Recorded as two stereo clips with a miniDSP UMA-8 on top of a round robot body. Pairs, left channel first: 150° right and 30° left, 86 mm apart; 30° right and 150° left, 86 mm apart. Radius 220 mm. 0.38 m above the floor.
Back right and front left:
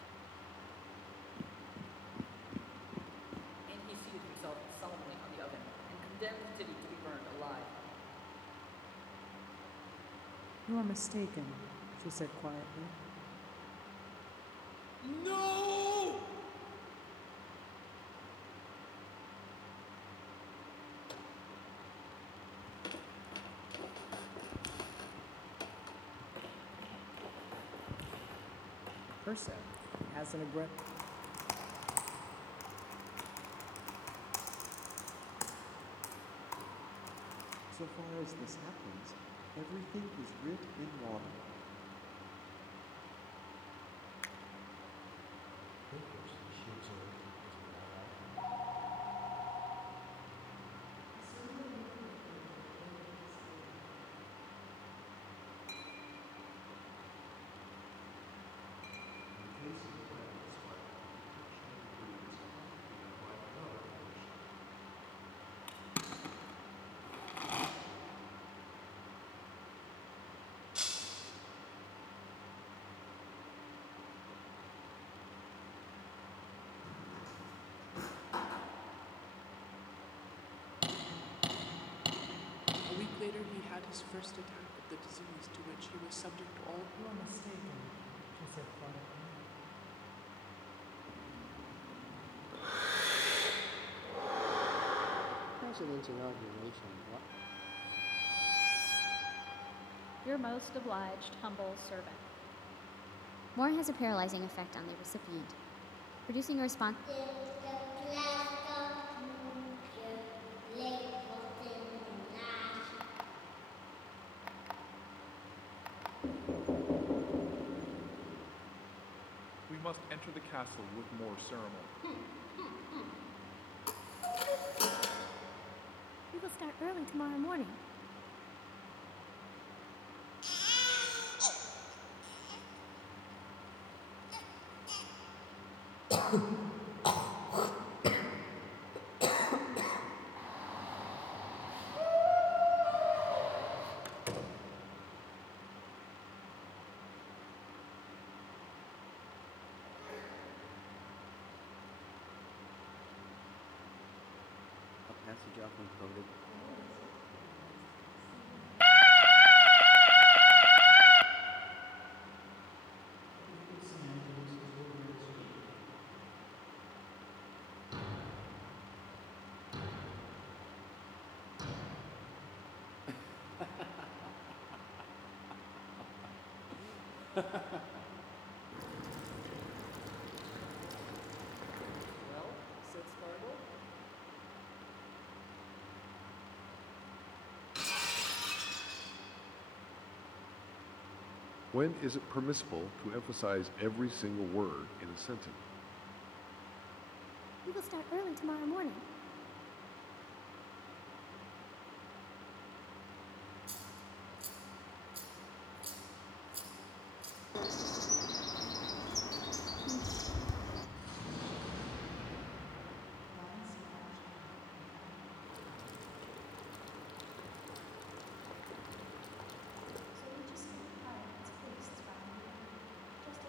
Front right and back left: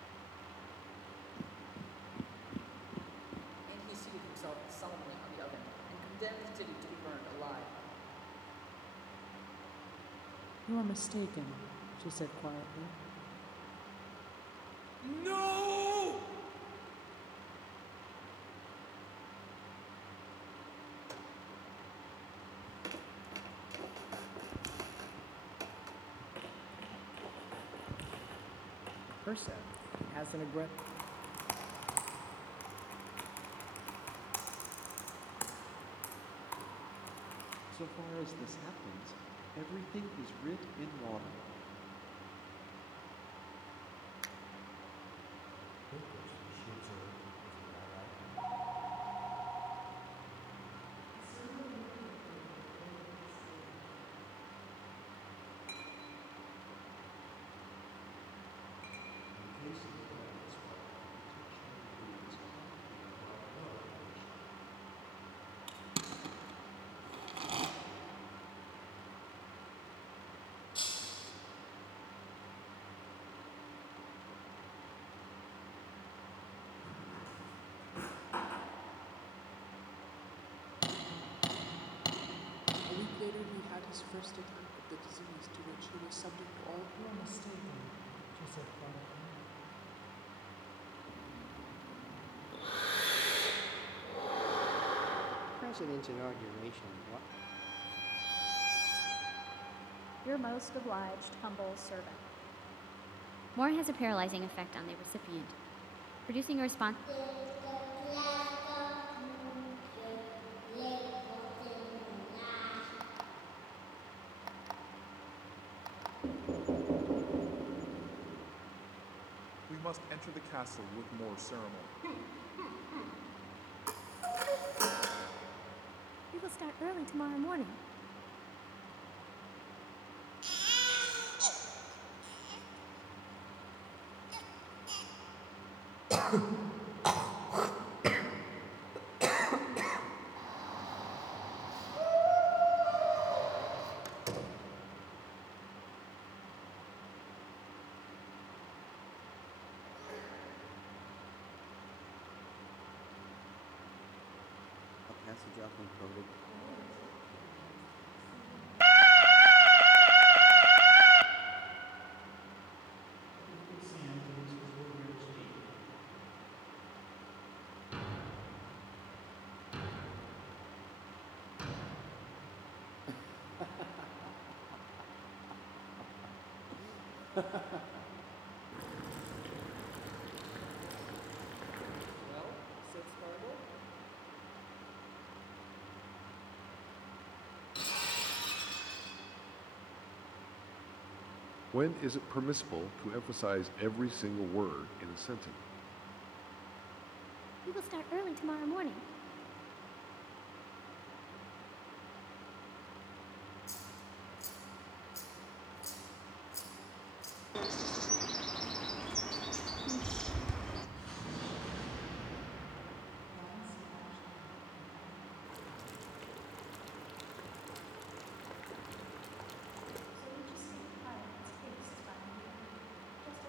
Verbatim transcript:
And he seated himself solemnly on the oven and condemned Titty to be burned alive. You are mistaken, she said quietly. No! Ursa has an aggressive. So far as this happens, everything is writ in water. Later, he had his first attack of the disease to which he was subject to all. You are mistaken, she said quietly. President's inauguration, what? Your most obliged, humble servant. More has a paralyzing effect on the recipient, producing a response. Must enter the castle with more ceremony. We will start early tomorrow morning. Passage often quoted. Well, said Sparkle. When is it permissible to emphasize every single word in a sentence? We will start early tomorrow morning.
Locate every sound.
1.4 s footsteps: 20° left, 0.9 m; by 3.5 s 65° right, 1.2 m
3.7 s a man speaking: 100° left, 3 m
10.7 s a woman speaking: 20° right, 1.3 m
15.0 s a shout: 150° right, 2.0 m
21.1 s a microwave: 160° right, 2 m
22.6 s a squeak: 175° right, 1.2 m
26.1 s a squeak: 85° left, 2.5 m
29.1 s a man speaking: 85° left, 1.0 m
30.8 s typing on a keyboard: 95° right, 2 m
37.7 s a man speaking: 40° left, 1.6 m
44.2 s a finger snap: 155° left, 1.1 m
45.9 s a man speaking: 30° left, 3 m
48.2 s a phone ringing: 115° right, 2 m
51.1 s a woman speaking: 85° left, 9 m
55.7 s a clink: 85° left, 3.5 m
59.3 s a man speaking: 35° right, 6 m
65.7 s crushing: 140° left, 1.6 m
70.8 s breaking glass: 50° right, 2.5 m
76.8 s a drawer: 95° right, 1.4 m
80.8 s hammering: 10° left, 3 m
82.9 s a woman speaking: 125° left, 1.9 m
87.0 s a woman speaking: 40° right, 3 m
91.1 s breathing: 30° right, 4 m
95.5 s a man speaking: 55° left, 1.2 m
97.3 s a violin: 85° right, 3 m
100.2 s a woman speaking: 80° right, 1.2 m
103.6 s a woman speaking: 145° right, 0.9 m
107.0 s singing: 60° right, 9.5 m
113.0 s an alarm clock: 105° left, 1.2 m
116.2 s knocking: 145° left, 1.2 m
119.7 s a man speaking: 150° left, 1.3 m
122.0 s laughter: 155° right, 3 m
123.9 s a chime: 150° right, 0.9 m
126.3 s a woman speaking: 165° left, 0.8 m
130.4 s a baby crying: 175° left, 1.6 m
136.1 s throat clearing: 130° right, 1.4 m
140.4 s a shout: 100° left, 5 m
144.1 s a door slam: 100° left, 1.7 m
149.8 s a sneeze: 105° left, 6.5 m
155.1 s a man speaking: 75° right, 1.3 m
156.5 s a woman speaking: 165° right, 10 m
158.8 s a scream: 160° left, 1.2 m
163.3 s a man speaking: 115° right, 10 m
167.9 s a thud: 70° left, 3 m
173.1 s laughter: 115° left, 1.4 m
178.7 s boiling: 75° left, 4 m
182.2 s a man speaking: 165° left, 2.5 m
187.8 s breaking glass: 55° right, 4 m
191.7 s a man speaking: 90° left, 0.8 m
197.7 s a woman speaking: 110° right, 1.2 m
203.7 s a dropped coin: 25° left, 2.5 m
207.6 s a bird: 110° right, 1.3 m
211.0 s an explosion: 115° right, 7.5 m
213.3 s a woman speaking: 160° left, 5.5 m
215.4 s boiling: 120° right, 2.5 m
220.2 s a woman speaking: 75° left, 5 m